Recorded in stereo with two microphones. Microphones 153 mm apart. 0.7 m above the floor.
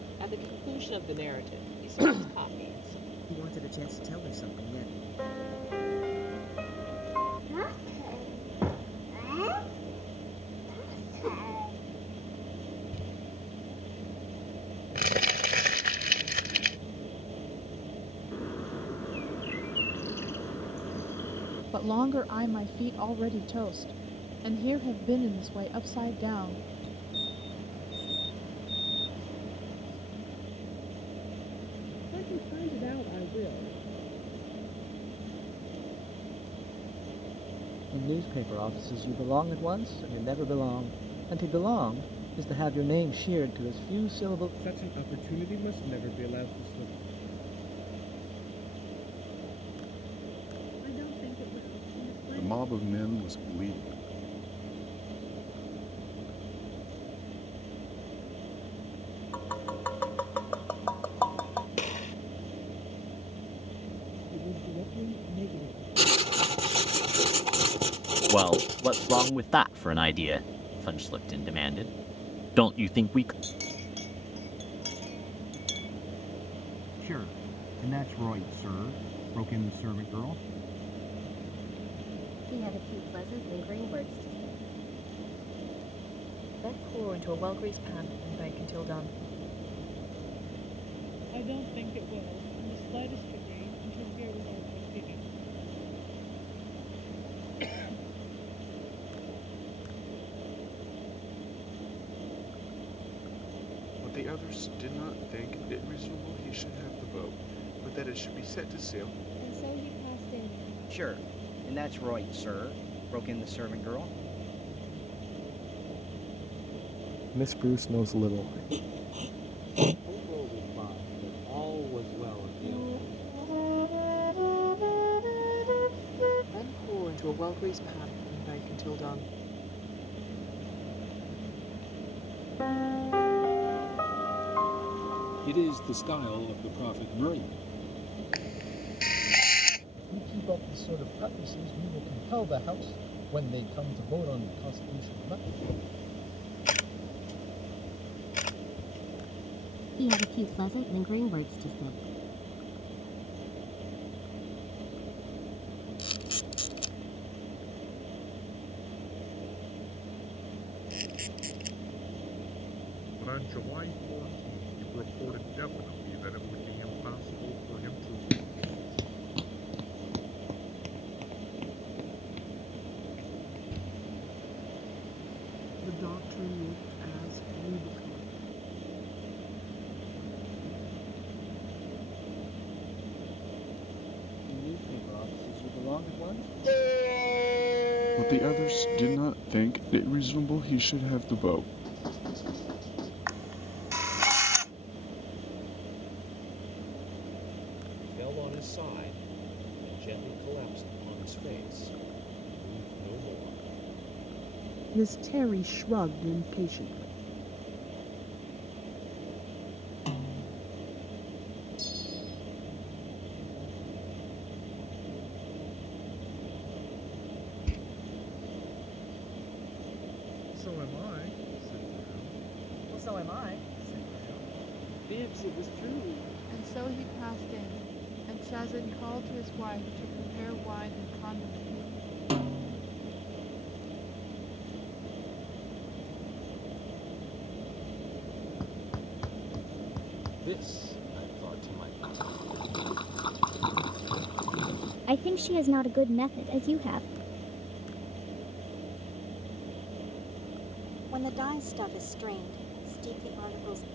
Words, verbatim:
At the conclusion of the narrative, he starts copying something. He wanted a chance to tell her something, yeah. But longer I my feet already toast, and here have been in this way upside down. If I can find it out, I will. In newspaper offices you belong at once, or you never belong. And to belong is to have your name sheared to as few syllables. Such an opportunity must never be allowed to slip. The mob of men was bleeding. It was directly negative. Well, what's wrong with that for an idea? Von Schlichten demanded. Don't you think we could? Sure, and that's right, sir, broke in the servant girl. He had a few pleasant, lingering words to say. Then pour into a well-greased pan and bake until done. I don't think it will, in the slightest degree, interfere with our proceedings. What the others did not think it reasonable he should have the boat, but that it should be set to sail. And so he passed in. Sure. And that's right, sir, broke in the servant girl. Miss Bruce knows little. Hopewell replied that all was well at the outpost. Then pour into a well-greased pan and bake until done. It is the style of the prophet Miriam. Keep up this sort of practices, we will compel the House, when they come to vote on the constitutional method. He had a few pleasant, lingering words to say. But on July fourteenth, he reported definitely that it would be impossible for him to reach. The doctrine looked as Rubicon. In newspaper offices you belong at once? But the others did not think it reasonable he should have the boat. He fell on his side and gently collapsed upon his face, and moved no more. Miss Terry shrugged impatiently. So am I, said Brown. Well, so am I, said Brown. Bibbs, it was true. And so he passed in, and Chazin called to his wife to prepare wine and condiment. This, I thought to myself. I think she has not a good method, as you have. When the dye stuff is strained, steep the articles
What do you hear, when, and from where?
0.2 s a woman speaking: 40° right (ahead or behind); by 3.0 s 65° right (ahead or behind)
2.0 s a cough: 30° right (ahead or behind)
3.3 s a man speaking: 25° left (ahead or behind)
5.2 s a piano: centre (ahead or behind)
7.5 s a child speaking: 15° right (ahead or behind)
11.2 s a whoosh: 5° left (ahead or behind)
12.9 s crumpling: 80° right
18.3 s a bird: 15° left (ahead or behind)
21.7 s a woman speaking: 30° right (ahead or behind)
26.8 s a fire alarm: 40° right (ahead or behind)
32.1 s a woman speaking: 85° left
37.9 s a man speaking: 30° right (ahead or behind)
44.6 s a man speaking: 70° left (ahead or behind)
50.8 s a woman speaking: 65° left (ahead or behind)
52.4 s a man speaking: centre (ahead or behind)
59.3 s tapping: 10° left (ahead or behind)
61.8 s a gunshot: 55° left (ahead or behind)
64.3 s a woman speaking: 45° right (ahead or behind)
66.0 s writing: 40° right (ahead or behind)
68.3 s a man speaking: centre (ahead or behind)
73.4 s a clink: 45° right (ahead or behind)
77.0 s a man speaking: 15° right (ahead or behind)
82.5 s a woman speaking: 25° right (ahead or behind)
86.6 s a woman speaking: 10° right (ahead or behind)
91.3 s a woman speaking: 45° right (ahead or behind)
97.6 s a cough: 80° left
104.0 s a man speaking: 5° left (ahead or behind)
109.4 s a woman speaking: 80° left
110.9 s a man speaking: centre (ahead or behind)
117.3 s a man speaking: 20° right (ahead or behind)
118.7 s sawing: 50° right (ahead or behind)
120.1 s a man speaking: 40° right (ahead or behind)
122.6 s a flute: 55° right (ahead or behind)
126.5 s a woman speaking: 25° left (ahead or behind)
132.6 s a piano: 20° left (ahead or behind)
135.4 s a man speaking: 45° left (ahead or behind)
138.3 s a camera shutter: 80° left
139.9 s a man speaking: 35° right (ahead or behind)
145.5 s a camera shutter: 55° left (ahead or behind)
150.0 s a woman speaking: 35° left (ahead or behind)
156.0 s a camera shutter: 35° left (ahead or behind)
160.9 s a camera shutter: 70° right (ahead or behind)
163.2 s a man speaking: 25° left (ahead or behind)
168.3 s running footsteps: 10° left (ahead or behind); by 173.6 s 55° right (ahead or behind)
173.7 s crumpling: 80° right
175.8 s a woman speaking: 15° right (ahead or behind)
184.5 s a man speaking: 45° left (ahead or behind)
186.6 s a shout: 80° left
188.2 s a man speaking: 35° left (ahead or behind)
191.8 s dishes clattering: 25° left (ahead or behind)
193.3 s a camera shutter: 20° right (ahead or behind)
197.9 s a man speaking: 70° right (ahead or behind)
204.9 s a woman speaking: 20° right (ahead or behind)
210.1 s a snare drum: 50° left (ahead or behind)
211.8 s a bell: 80° right
217.7 s a door slam: 65° right (ahead or behind)
220.5 s a man speaking: 25° right (ahead or behind)
222.9 s a man speaking: 15° right (ahead or behind)
225.0 s a woman speaking: 45° left (ahead or behind)
226.5 s a woman speaking: centre (ahead or behind)
232.3 s a snare drum: 40° right (ahead or behind)
238.6 s hammering: 20° left (ahead or behind)
240.4 s a man speaking: 35° right (ahead or behind)
242.0 s a splash: 30° left (ahead or behind)
245.1 s a woman speaking: 45° right (ahead or behind)
251.1 s a woman speaking: 35° right (ahead or behind)